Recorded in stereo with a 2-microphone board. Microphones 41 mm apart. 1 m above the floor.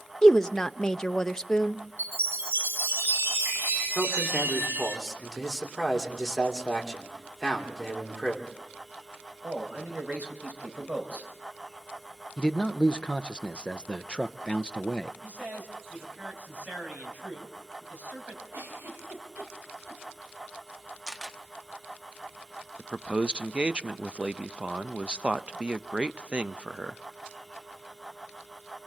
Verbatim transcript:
He was not Major Witherspoon. Felt Commander pulse, and to his surprise and dissatisfaction, found that they had been improved. Oh, I need a race with these paper boats. He did not lose consciousness as the truck bounced away. He said, with apparent sincerity and truth, the purpose... The proposed engagement with Lady Fawn was thought to be a great thing for her.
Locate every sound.
0.2 s a woman speaking: 15° left (ahead or behind), 0.7 m
2.0 s a chime: 80° right, 5.5 m
4.0 s a man speaking: 15° left (ahead or behind), 3.5 m
9.4 s a man speaking: 50° right (ahead or behind), 5.5 m
12.4 s a man speaking: 25° left (ahead or behind), 0.7 m
15.2 s a man speaking: 35° right (ahead or behind), 5 m
18.5 s a giggle: 85° right, 4.5 m
21.1 s a camera shutter: 10° left (ahead or behind), 1.2 m
22.8 s a man speaking: 25° right (ahead or behind), 0.5 m